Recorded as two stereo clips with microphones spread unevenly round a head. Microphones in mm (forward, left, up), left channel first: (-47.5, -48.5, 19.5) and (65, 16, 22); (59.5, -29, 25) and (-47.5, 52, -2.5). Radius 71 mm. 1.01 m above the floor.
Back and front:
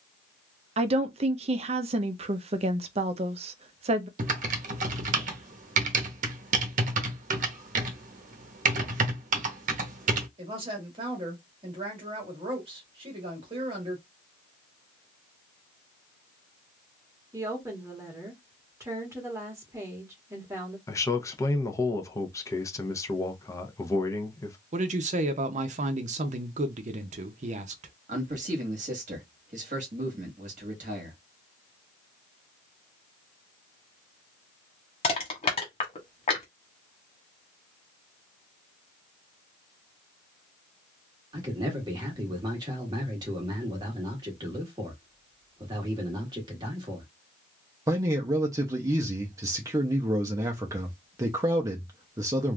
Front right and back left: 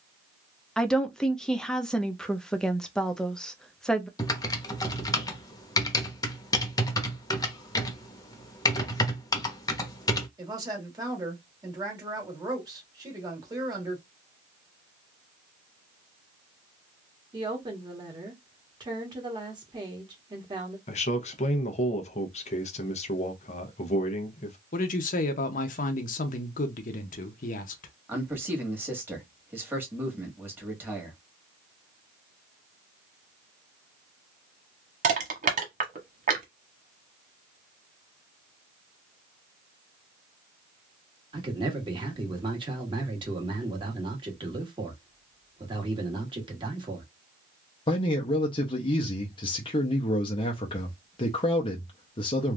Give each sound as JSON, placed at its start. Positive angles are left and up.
{"t": 0.8, "sound": "a woman speaking", "azimuth_deg": 55, "distance_m": 0.6}
{"t": 4.2, "sound": "typing on a keyboard", "azimuth_deg": 30, "distance_m": 0.9}
{"t": 10.4, "sound": "a woman speaking", "azimuth_deg": 85, "distance_m": 1.7}
{"t": 17.3, "sound": "a woman speaking", "azimuth_deg": 100, "distance_m": 1.5}
{"t": 20.9, "sound": "a man speaking", "azimuth_deg": -85, "distance_m": 0.7}
{"t": 24.7, "sound": "a woman speaking", "azimuth_deg": -5, "distance_m": 0.6}
{"t": 28.1, "sound": "a man speaking", "azimuth_deg": 70, "distance_m": 1.4}
{"t": 35.0, "sound": "crushing", "azimuth_deg": 170, "distance_m": 1.1}
{"t": 41.3, "sound": "a man speaking", "azimuth_deg": 90, "distance_m": 1.5}
{"t": 47.9, "sound": "a man speaking", "azimuth_deg": -5, "distance_m": 0.6}